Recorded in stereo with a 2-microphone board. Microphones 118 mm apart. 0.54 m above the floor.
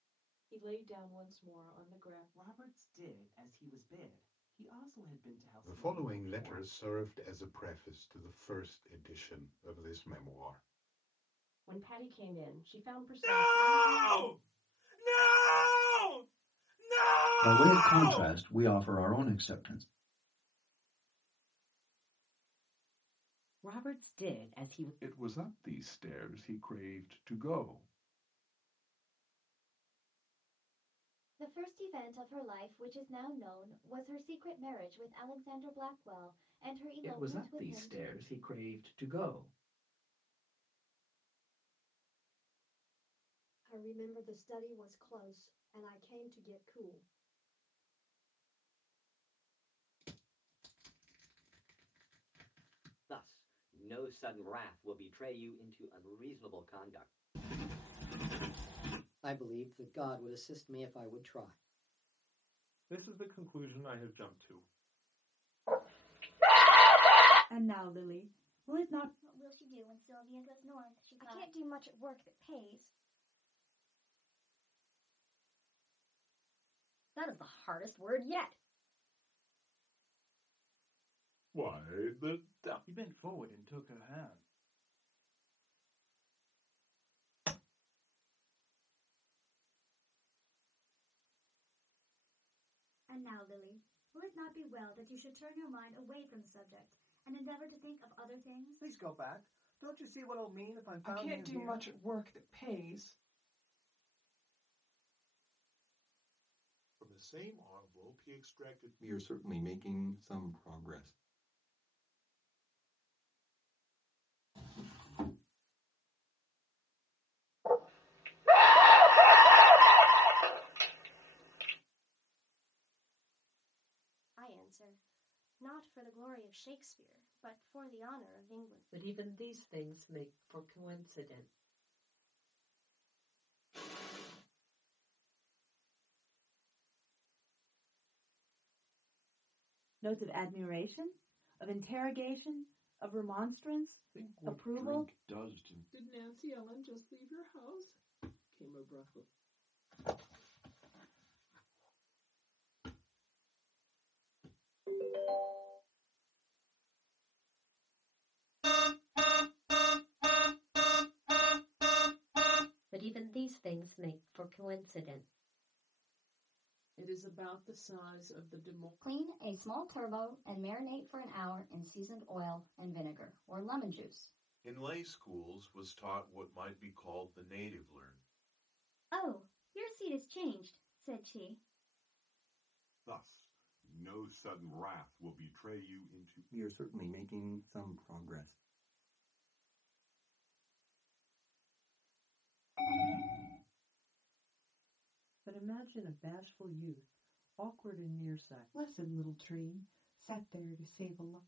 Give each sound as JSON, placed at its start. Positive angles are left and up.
{"t": 0.5, "sound": "a woman speaking", "side_deg": -55, "distance_m": 1.3}
{"t": 2.3, "sound": "a woman speaking", "side_deg": -25, "distance_m": 1.5}
{"t": 5.6, "sound": "a man speaking", "side_deg": 25, "distance_m": 1.1}
{"t": 11.7, "sound": "a woman speaking", "side_deg": -35, "distance_m": 1.7}
{"t": 13.2, "sound": "a scream", "side_deg": 25, "distance_m": 1.2}
{"t": 17.4, "sound": "a man speaking", "side_deg": 45, "distance_m": 0.9}
{"t": 23.6, "sound": "a woman speaking", "side_deg": 10, "distance_m": 0.7}
{"t": 25.0, "sound": "a man speaking", "side_deg": 0, "distance_m": 0.7}
{"t": 31.4, "sound": "a woman speaking", "side_deg": -40, "distance_m": 1.7}
{"t": 37.0, "sound": "a man speaking", "side_deg": -40, "distance_m": 1.2}
{"t": 43.6, "sound": "a woman speaking", "side_deg": 30, "distance_m": 1.0}
{"t": 50.0, "sound": "crushing", "side_deg": -15, "distance_m": 1.3}
{"t": 53.1, "sound": "a man speaking", "side_deg": 15, "distance_m": 0.9}
{"t": 57.4, "sound": "writing", "side_deg": -40, "distance_m": 1.5}
{"t": 59.2, "sound": "a man speaking", "side_deg": 0, "distance_m": 0.8}
{"t": 62.9, "sound": "a man speaking", "side_deg": -15, "distance_m": 0.7}
{"t": 65.7, "sound": "a scream", "side_deg": -25, "distance_m": 1.4}
{"t": 67.5, "sound": "a woman speaking", "side_deg": -20, "distance_m": 0.6}
{"t": 69.2, "sound": "a woman speaking", "side_deg": -10, "distance_m": 1.0}
{"t": 71.2, "sound": "a woman speaking", "side_deg": 10, "distance_m": 0.7}
{"t": 77.2, "sound": "a woman speaking", "side_deg": 10, "distance_m": 0.7}
{"t": 81.5, "sound": "a man speaking", "side_deg": -30, "distance_m": 0.9}
{"t": 82.9, "sound": "a man speaking", "side_deg": -20, "distance_m": 0.6}
{"t": 87.5, "sound": "tapping", "side_deg": -15, "distance_m": 0.9}
{"t": 93.1, "sound": "a woman speaking", "side_deg": -35, "distance_m": 1.7}
{"t": 98.8, "sound": "a man speaking", "side_deg": -25, "distance_m": 0.9}
{"t": 101.0, "sound": "a woman speaking", "side_deg": 5, "distance_m": 1.3}
{"t": 107.0, "sound": "a man speaking", "side_deg": -35, "distance_m": 1.1}
{"t": 109.0, "sound": "a man speaking", "side_deg": -5, "distance_m": 1.0}
{"t": 114.5, "sound": "a drawer", "side_deg": -50, "distance_m": 1.0}
{"t": 117.7, "sound": "a scream", "side_deg": -25, "distance_m": 0.9}
{"t": 124.4, "sound": "a woman speaking", "side_deg": 5, "distance_m": 0.8}
{"t": 128.9, "sound": "a woman speaking", "side_deg": -35, "distance_m": 1.4}
{"t": 133.7, "sound": "an explosion", "side_deg": 10, "distance_m": 1.1}
{"t": 140.0, "sound": "a woman speaking", "side_deg": -20, "distance_m": 0.6}
{"t": 144.2, "sound": "a man speaking", "side_deg": -15, "distance_m": 0.7}
{"t": 145.9, "sound": "a woman speaking", "side_deg": 35, "distance_m": 1.4}
{"t": 148.2, "sound": "a thud", "side_deg": 40, "distance_m": 0.9}
{"t": 154.9, "sound": "a ringtone", "side_deg": -55, "distance_m": 0.7}
{"t": 158.6, "sound": "an alarm", "side_deg": -35, "distance_m": 1.6}
{"t": 162.9, "sound": "a woman speaking", "side_deg": -10, "distance_m": 0.9}
{"t": 167.0, "sound": "a woman speaking", "side_deg": -30, "distance_m": 0.9}
{"t": 169.0, "sound": "a woman speaking", "side_deg": -40, "distance_m": 1.5}
{"t": 174.6, "sound": "a man speaking", "side_deg": -5, "distance_m": 1.0}
{"t": 179.1, "sound": "a woman speaking", "side_deg": 10, "distance_m": 0.6}
{"t": 183.1, "sound": "a man speaking", "side_deg": -25, "distance_m": 1.2}
{"t": 186.5, "sound": "a man speaking", "side_deg": -20, "distance_m": 0.6}
{"t": 192.8, "sound": "an alarm", "side_deg": -20, "distance_m": 2.0}
{"t": 195.5, "sound": "a woman speaking", "side_deg": -20, "distance_m": 0.6}
{"t": 198.7, "sound": "a woman speaking", "side_deg": 40, "distance_m": 1.4}